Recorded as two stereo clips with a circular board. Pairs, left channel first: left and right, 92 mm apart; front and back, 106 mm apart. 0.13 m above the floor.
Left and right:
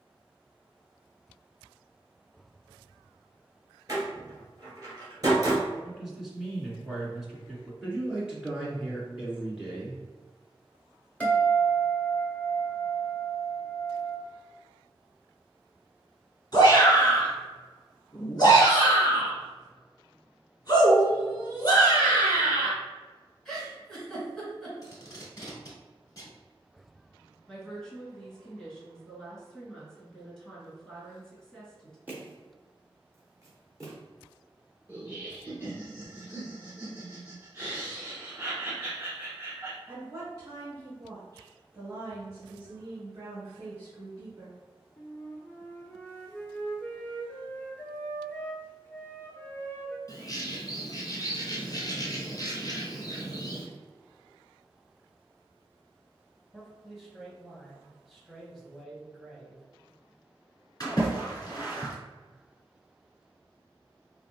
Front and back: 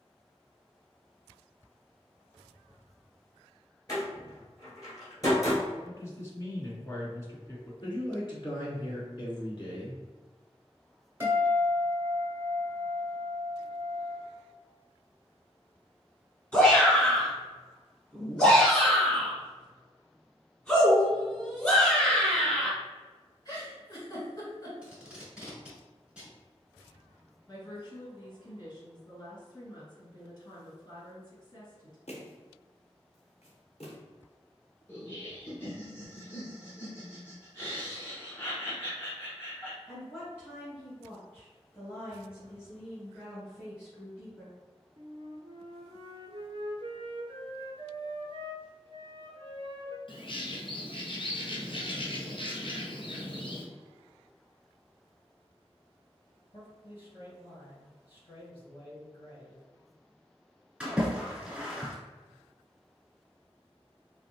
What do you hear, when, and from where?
3.9 s a door slam: 50° right, 1.6 m
5.8 s a man speaking: 5° right, 1.4 m
7.8 s a man speaking: 15° right, 1.7 m
11.2 s a guitar: 145° left, 1.4 m
16.5 s a shout: 80° left, 1.9 m
23.4 s a giggle: 5° left, 2.0 m
24.8 s tape being pulled: 105° left, 1.3 m
27.5 s a woman speaking: 10° left, 1.9 m
32.1 s footsteps: 15° right, 1.4 m; by 34.0 s 35° right, 2.5 m
34.9 s laughter: 45° right, 1.2 m
39.9 s a woman speaking: 55° right, 1.7 m
45.0 s a flute: 160° left, 0.6 m
50.1 s a bird: 40° left, 1.1 m
56.5 s a man speaking: 10° right, 2.0 m
60.8 s a splash: 100° left, 1.5 m